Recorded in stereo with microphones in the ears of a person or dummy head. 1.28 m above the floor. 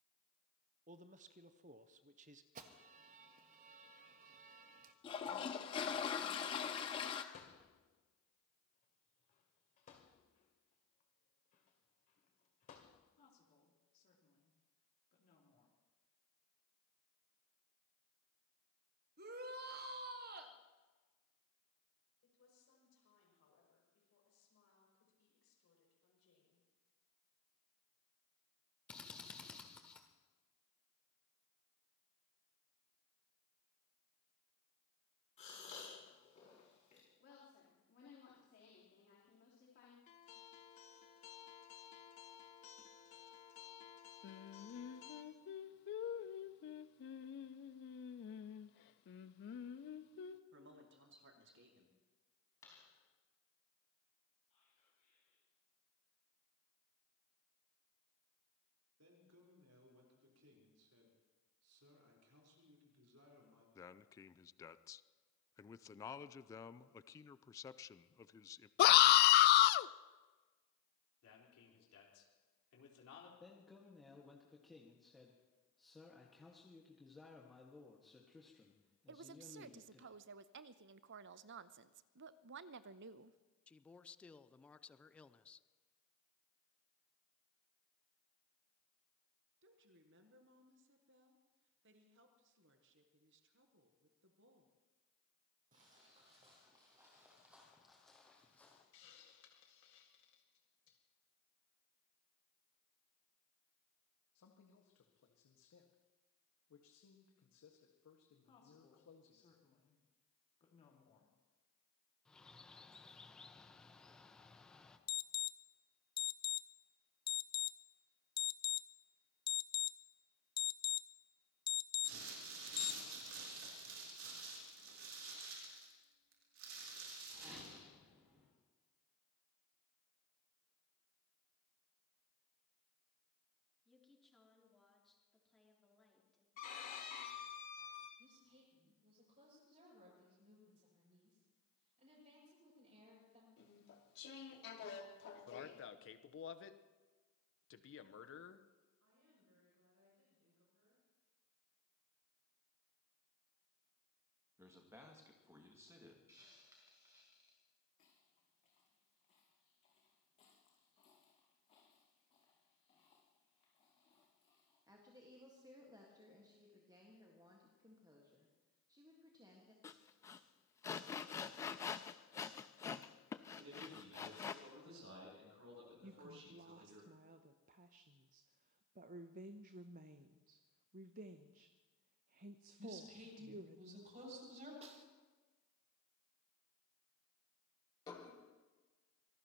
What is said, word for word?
or the muscular force, which is possible, certainly, but no more. It was some time, however, before a smile could be extorted from Jane. Well, sir, when I want to say anything, I can mostly find... For a moment, Tom's heart misgave him. Then Gouvernail went to the king and said, Sir, I counsel you to desire my... Then came his debts, and with the knowledge of them, a keener perception of his... Then came his debts, and with the knowledge... Then Gouvernail went to the king and said, Sir, I counsel you to desire my lord, Sir Tristram. It was absurd to suppose there was anything in Cornell's nonsense, but one never knew. She bore still the marks of her illness. Don't you remember, Mama, said Belle, that he helped his lordship in his trouble with the bull? Something else took place instead, which seemed to consist at first in the mere closing, certainly, but no more. Yuki-chan watched the play of the light. Miss Peyton was a close observer of these movements of her niece, and advancing with an air of feminine... Chewing envelope. But aren't thou capable of it? To be a murderer? I am very glad I did think of her. There's a basket for you to sit in. After the evil spirit left her and she had regained her wonted composure, she would pretend that... It over the side and curled up in the four sheets of the dirt. My other passions, but revenge remains. Revenge. Henceforth, Miss Peyton was a close observer.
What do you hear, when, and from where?
0.9 s a man speaking: 40° right (ahead or behind), 0.7 m
2.5 s an alarm: 45° right (ahead or behind), 1.2 m
5.0 s a toilet flushing: 25° left (ahead or behind), 1.1 m
7.3 s a thud: 45° left (ahead or behind), 2 m
13.1 s a woman speaking: 50° left (ahead or behind), 3.5 m
19.2 s a shout: 45° right (ahead or behind), 1.1 m
22.2 s a woman speaking: 85° left, 6.5 m
28.9 s a drill: 10° left (ahead or behind), 1.4 m
35.4 s a gasp: 35° left (ahead or behind), 6.5 m
37.2 s a woman speaking: 55° left (ahead or behind), 3.5 m
40.1 s a guitar: 40° left (ahead or behind), 1.1 m
44.2 s singing: 60° left (ahead or behind), 0.9 m
50.5 s a man speaking: 60° right (ahead or behind), 2 m
52.6 s a dropped coin: 20° left (ahead or behind), 4.5 m
54.5 s whispering: 45° left (ahead or behind), 7 m
59.0 s a man speaking: 85° right, 4.5 m
63.8 s a man speaking: 15° left (ahead or behind), 0.5 m
68.8 s a scream: 55° left (ahead or behind), 0.6 m
71.2 s a man speaking: 80° left, 4 m
73.4 s a man speaking: centre (ahead or behind), 1.7 m
79.1 s a woman speaking: 55° right (ahead or behind), 0.6 m
83.7 s a man speaking: 10° left (ahead or behind), 0.6 m
89.6 s a woman speaking: 65° right (ahead or behind), 1.1 m
95.7 s footsteps: 35° right (ahead or behind), 2.5 m; by 98.8 s 15° left (ahead or behind), 3 m
98.9 s a hiss: 65° left (ahead or behind), 2 m
104.3 s a man speaking: 85° left, 1.7 m
108.4 s a woman speaking: 35° left (ahead or behind), 2 m
112.2 s a bird: 5° left (ahead or behind), 1.2 m
115.1 s an alarm: 25° left (ahead or behind), 0.8 m
122.0 s crumpling: 75° right (ahead or behind), 3.5 m
127.3 s a whoosh: 10° right (ahead or behind), 7.5 m
133.8 s a woman speaking: centre (ahead or behind), 3.5 m
136.6 s a violin: 45° left (ahead or behind), 1.5 m
138.2 s a woman speaking: 45° right (ahead or behind), 6.5 m
143.6 s chewing: 60° left (ahead or behind), 2.5 m
145.5 s a man speaking: 60° left (ahead or behind), 1.0 m
149.0 s a woman speaking: 75° right (ahead or behind), 7.5 m
154.6 s a man speaking: 15° right (ahead or behind), 2 m
156.3 s a hiss: 15° right (ahead or behind), 3 m
158.0 s footsteps: 45° left (ahead or behind), 4 m; by 164.8 s 30° left (ahead or behind), 9 m
164.9 s a woman speaking: 20° right (ahead or behind), 1.7 m
169.8 s sawing: 15° left (ahead or behind), 0.6 m
173.5 s a man speaking: 75° right (ahead or behind), 10 m
176.0 s a woman speaking: 45° right (ahead or behind), 0.7 m
182.8 s a woman speaking: 45° right (ahead or behind), 7.5 m
184.8 s a snare drum: 35° right (ahead or behind), 1.9 m
188.1 s dishes clattering: 25° left (ahead or behind), 2.5 m